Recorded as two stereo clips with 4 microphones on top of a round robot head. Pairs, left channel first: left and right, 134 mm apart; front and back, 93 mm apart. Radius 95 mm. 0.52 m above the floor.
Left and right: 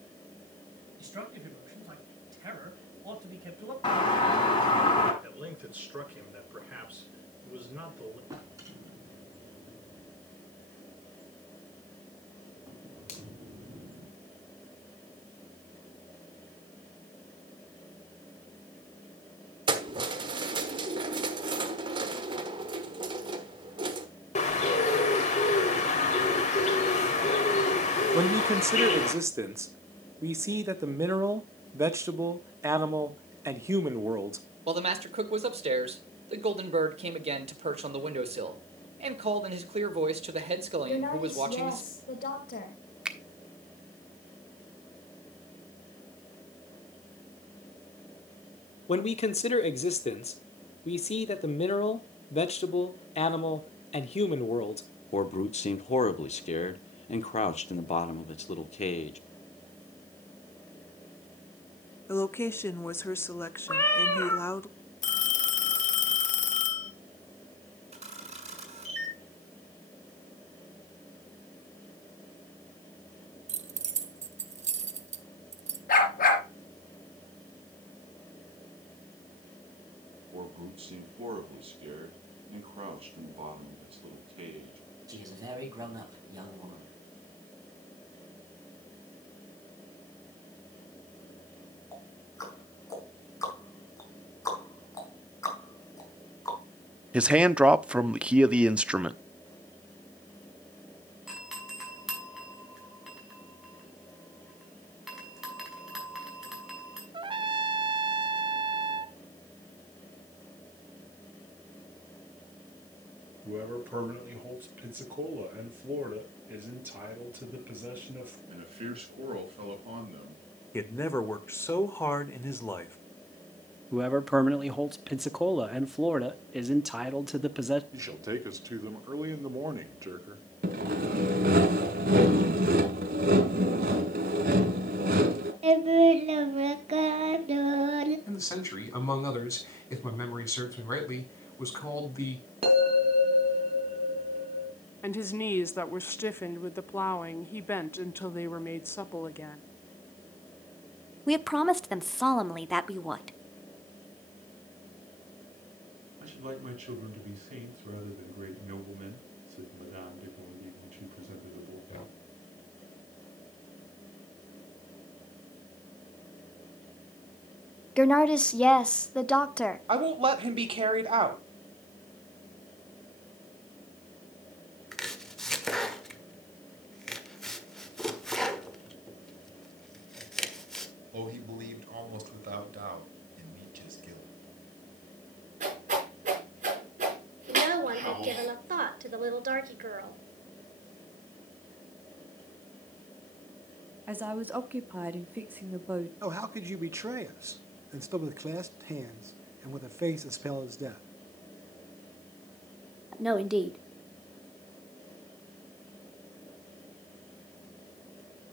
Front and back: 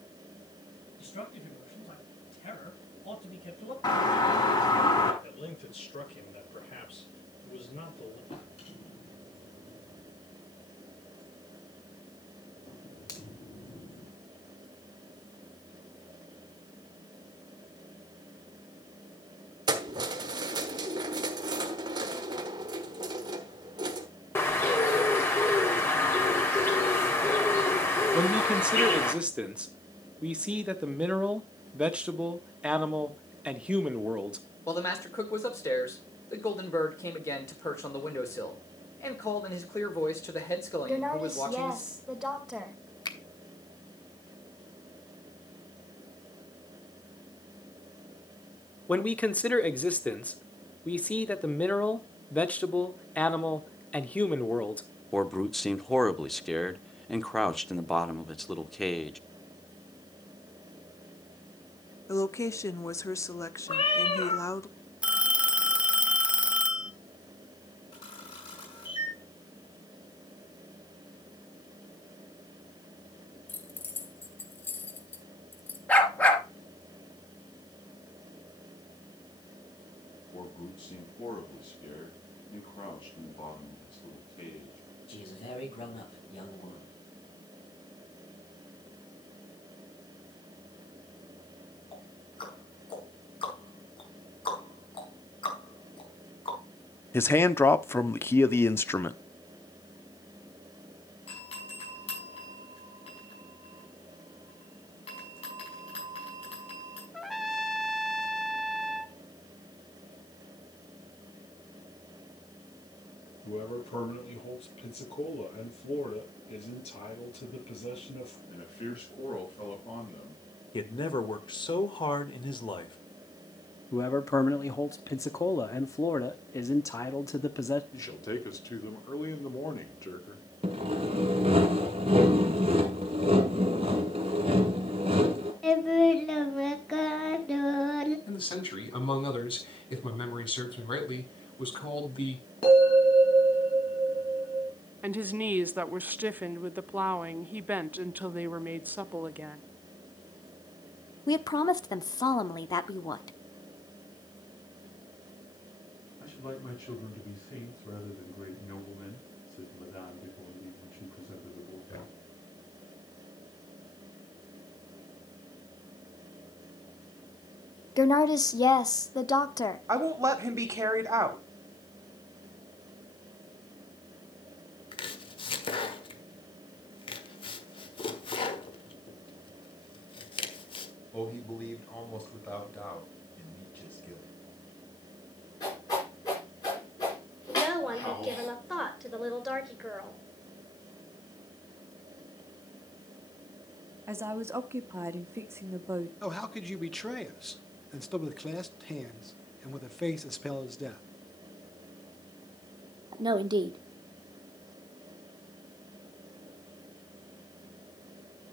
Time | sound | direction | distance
1.0 | a man speaking | 30° right | 8.5 m
3.8 | a doorbell | 35° left | 7 m
5.2 | a man speaking | 15° right | 9 m
8.3 | a drawer | 25° right | 4 m
13.1 | a finger snap | 50° left | 4 m
19.7 | keys jangling | 140° right | 1.2 m
24.4 | a bird | 65° left | 3 m
28.1 | a man speaking | 120° right | 1.2 m
34.7 | a man speaking | 60° right | 2.5 m
40.9 | a woman speaking | 90° left | 2.5 m
43.0 | a finger snap | 10° right | 1.4 m
48.9 | a man speaking | 70° left | 1.1 m
55.1 | a man speaking | 85° left | 1.3 m
62.1 | a woman speaking | 30° left | 0.9 m
63.7 | a cat meowing | 20° left | 1.8 m
65.0 | a phone ringing | 105° left | 1.1 m
67.9 | a camera shutter | 50° right | 6.5 m
73.5 | keys jangling | 70° right | 0.8 m
75.9 | a dog barking | 70° left | 3 m
80.3 | a man speaking | 45° right | 4.5 m
85.1 | a man speaking | 30° right | 4 m
91.9 | ticking | 25° left | 5 m
97.1 | a man speaking | 20° right | 0.8 m
101.3 | a doorbell | 5° right | 5.5 m
107.1 | a trumpet | 90° right | 0.8 m
113.4 | a man speaking | 15° right | 7.5 m
118.5 | a man speaking | 45° right | 6 m
120.7 | a man speaking | 20° left | 1.9 m
123.9 | a man speaking | 5° right | 0.8 m
127.9 | a man speaking | 35° right | 1.8 m
130.6 | sawing | 130° right | 1.0 m
135.6 | singing | 85° right | 1.5 m
138.3 | a man speaking | 20° left | 6 m
142.6 | a bell | 50° right | 4.5 m
145.0 | a woman speaking | 135° left | 0.7 m
151.3 | a woman speaking | straight ahead | 1.0 m
156.2 | a man speaking | 60° right | 5.5 m
161.9 | knocking | 45° left | 8 m
168.0 | a woman speaking | 10° left | 1.0 m
169.9 | a woman speaking | 130° right | 1.5 m
174.9 | chopping | 5° left | 1.5 m
181.1 | a man speaking | 75° right | 3.5 m
185.6 | a whoosh | 60° right | 5.5 m
187.5 | a woman speaking | 95° right | 1.8 m
194.1 | a woman speaking | 155° right | 1.1 m
196.2 | a man speaking | 85° right | 1.0 m
203.1 | a woman speaking | 175° right | 1.1 m